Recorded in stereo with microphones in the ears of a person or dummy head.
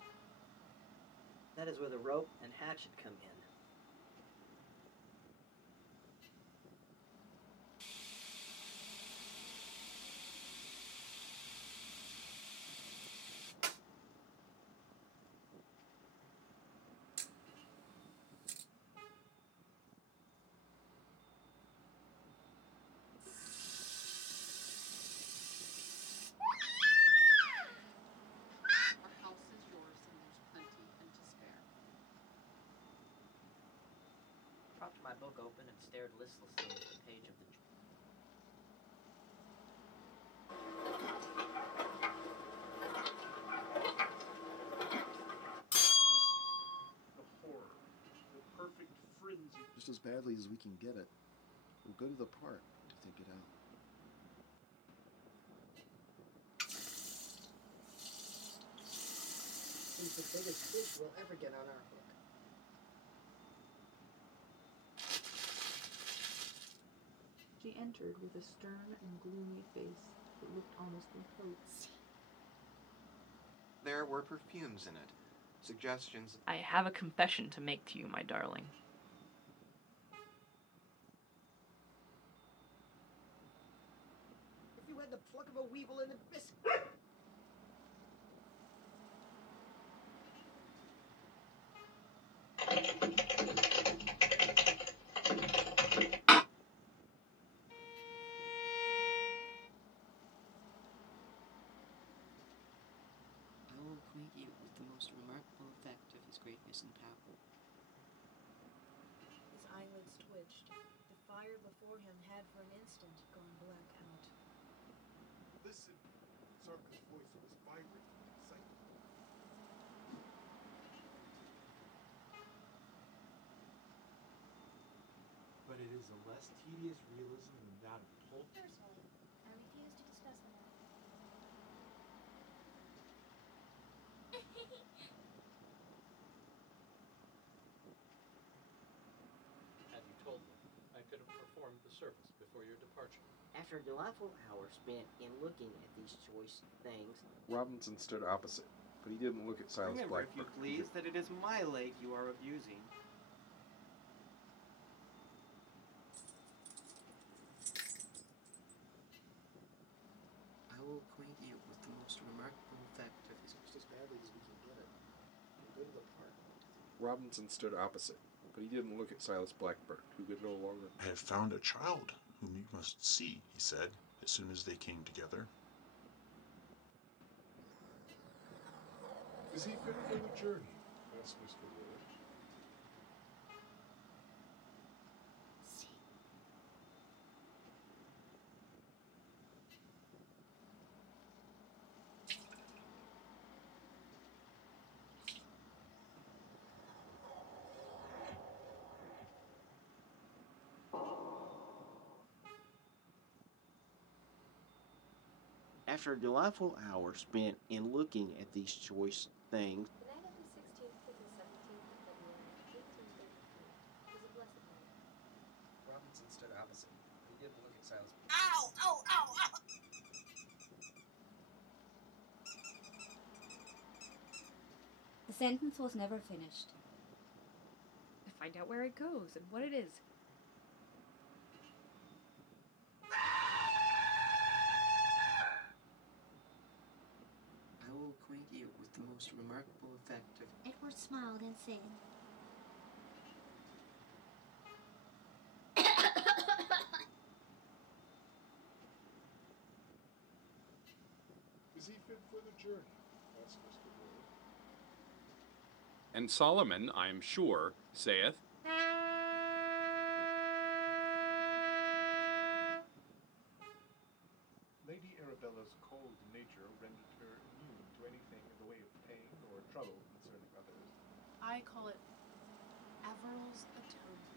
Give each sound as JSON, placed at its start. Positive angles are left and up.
{"t": 1.6, "sound": "a man speaking", "side_deg": -25, "distance_m": 1.6}
{"t": 7.8, "sound": "frying", "side_deg": 0, "distance_m": 1.1}
{"t": 13.6, "sound": "a clap", "side_deg": -75, "distance_m": 3.0}
{"t": 17.2, "sound": "a camera shutter", "side_deg": -55, "distance_m": 1.5}
{"t": 23.2, "sound": "a running tap", "side_deg": -65, "distance_m": 2.5}
{"t": 26.4, "sound": "a baby crying", "side_deg": -5, "distance_m": 1.7}
{"t": 29.0, "sound": "a woman speaking", "side_deg": -85, "distance_m": 3.0}
{"t": 34.7, "sound": "a man speaking", "side_deg": 10, "distance_m": 1.5}
{"t": 36.6, "sound": "a dropped coin", "side_deg": 40, "distance_m": 1.7}
{"t": 40.5, "sound": "dishes clattering", "side_deg": 25, "distance_m": 1.3}
{"t": 45.7, "sound": "a bell", "side_deg": 30, "distance_m": 1.4}
{"t": 47.1, "sound": "a man speaking", "side_deg": 25, "distance_m": 2.5}
{"t": 49.8, "sound": "a man speaking", "side_deg": 55, "distance_m": 0.7}
{"t": 56.6, "sound": "a running tap", "side_deg": 0, "distance_m": 1.9}
{"t": 60.0, "sound": "a man speaking", "side_deg": -70, "distance_m": 1.5}
{"t": 65.0, "sound": "crumpling", "side_deg": -75, "distance_m": 1.8}
{"t": 67.6, "sound": "a woman speaking", "side_deg": -50, "distance_m": 1.3}
{"t": 71.7, "sound": "whispering", "side_deg": -75, "distance_m": 3.0}
{"t": 73.8, "sound": "a man speaking", "side_deg": 0, "distance_m": 1.6}
{"t": 76.5, "sound": "a woman speaking", "side_deg": -5, "distance_m": 0.6}
{"t": 84.8, "sound": "a man speaking", "side_deg": 25, "distance_m": 0.9}
{"t": 86.6, "sound": "a dog barking", "side_deg": 15, "distance_m": 1.4}
{"t": 92.6, "sound": "typing on a keyboard", "side_deg": 30, "distance_m": 2.0}
{"t": 96.3, "sound": "a door slam", "side_deg": 5, "distance_m": 1.0}
{"t": 97.7, "sound": "a violin", "side_deg": 60, "distance_m": 2.0}
{"t": 103.7, "sound": "a man speaking", "side_deg": -45, "distance_m": 1.2}
{"t": 109.5, "sound": "a woman speaking", "side_deg": -55, "distance_m": 2.0}
{"t": 115.6, "sound": "a man speaking", "side_deg": -85, "distance_m": 3.0}
{"t": 120.1, "sound": "a whoosh", "side_deg": 80, "distance_m": 0.8}
{"t": 125.7, "sound": "a man speaking", "side_deg": -60, "distance_m": 1.7}
{"t": 128.5, "sound": "a woman speaking", "side_deg": -80, "distance_m": 3.0}
{"t": 134.3, "sound": "a giggle", "side_deg": 15, "distance_m": 1.1}
{"t": 139.9, "sound": "a man speaking", "side_deg": -75, "distance_m": 2.0}
{"t": 143.5, "sound": "a man speaking", "side_deg": -75, "distance_m": 1.5}
{"t": 147.5, "sound": "a man speaking", "side_deg": 20, "distance_m": 0.8}
{"t": 149.8, "sound": "a man speaking", "side_deg": -60, "distance_m": 1.1}
{"t": 156.1, "sound": "keys jangling", "side_deg": -70, "distance_m": 3.5}
{"t": 157.8, "sound": "chewing", "side_deg": 15, "distance_m": 1.1}
{"t": 160.7, "sound": "a man speaking", "side_deg": -65, "distance_m": 3.0}
{"t": 163.6, "sound": "a man speaking", "side_deg": -75, "distance_m": 3.0}
{"t": 167.0, "sound": "a man speaking", "side_deg": -40, "distance_m": 0.8}
{"t": 171.0, "sound": "a man speaking", "side_deg": 80, "distance_m": 0.8}
{"t": 177.6, "sound": "a whoosh", "side_deg": -60, "distance_m": 0.6}
{"t": 179.5, "sound": "a man speaking", "side_deg": -75, "distance_m": 2.5}
{"t": 185.6, "sound": "whispering", "side_deg": -80, "distance_m": 1.3}
{"t": 192.3, "sound": "a splash", "side_deg": -60, "distance_m": 2.5}
{"t": 195.8, "sound": "a whoosh", "side_deg": -70, "distance_m": 3.0}
{"t": 200.9, "sound": "an explosion", "side_deg": 35, "distance_m": 1.3}
{"t": 205.9, "sound": "a man speaking", "side_deg": -75, "distance_m": 0.6}
{"t": 210.0, "sound": "a woman speaking", "side_deg": -80, "distance_m": 2.5}
{"t": 215.8, "sound": "a man speaking", "side_deg": -80, "distance_m": 3.5}
{"t": 218.3, "sound": "a shout", "side_deg": -55, "distance_m": 0.9}
{"t": 219.7, "sound": "a squeak", "side_deg": 35, "distance_m": 1.1}
{"t": 225.3, "sound": "a woman speaking", "side_deg": 20, "distance_m": 0.7}
{"t": 228.3, "sound": "a woman speaking", "side_deg": 45, "distance_m": 0.6}
{"t": 233.1, "sound": "a scream", "side_deg": -70, "distance_m": 2.5}
{"t": 237.8, "sound": "a man speaking", "side_deg": -75, "distance_m": 3.5}
{"t": 240.6, "sound": "a woman speaking", "side_deg": -70, "distance_m": 3.0}
{"t": 245.8, "sound": "a cough", "side_deg": -50, "distance_m": 0.5}
{"t": 251.7, "sound": "a man speaking", "side_deg": 45, "distance_m": 1.8}
{"t": 256.1, "sound": "a man speaking", "side_deg": -65, "distance_m": 0.5}
{"t": 258.6, "sound": "a trumpet", "side_deg": -50, "distance_m": 1.7}
{"t": 264.8, "sound": "a man speaking", "side_deg": 15, "distance_m": 2.0}
{"t": 271.4, "sound": "a woman speaking", "side_deg": -70, "distance_m": 1.2}